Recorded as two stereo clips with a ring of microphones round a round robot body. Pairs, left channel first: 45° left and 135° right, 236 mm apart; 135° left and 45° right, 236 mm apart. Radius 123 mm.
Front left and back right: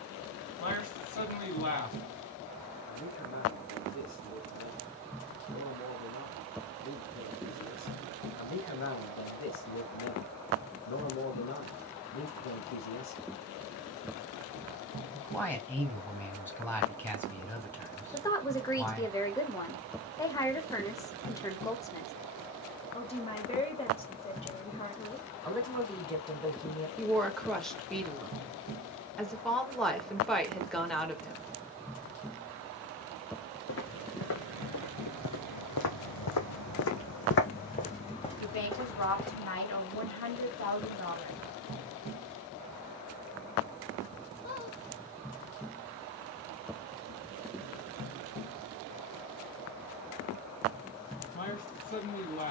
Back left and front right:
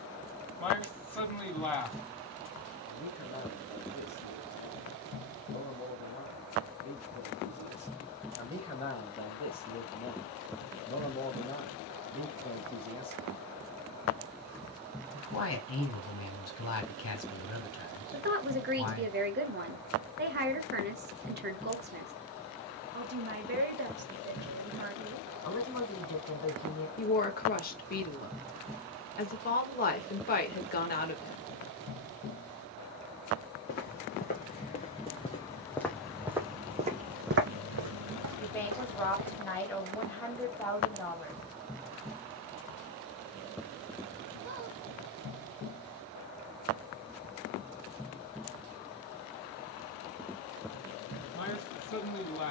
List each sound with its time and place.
0.6 s a man speaking: 50° left, 2.5 m
2.9 s a man speaking: 75° left, 2 m
8.4 s a man speaking: 70° left, 1.8 m
15.1 s a man speaking: 125° left, 2.5 m
18.1 s a woman speaking: 25° right, 1.0 m
22.9 s a woman speaking: 15° right, 1.4 m
25.4 s a woman speaking: 120° left, 2 m
27.0 s a woman speaking: 130° left, 1.2 m
33.7 s footsteps: 80° left, 1.8 m; by 39.4 s 40° right, 1.5 m
38.4 s a woman speaking: 55° left, 1.7 m
44.4 s a squeak: 5° right, 0.8 m
51.3 s a man speaking: 100° left, 2.5 m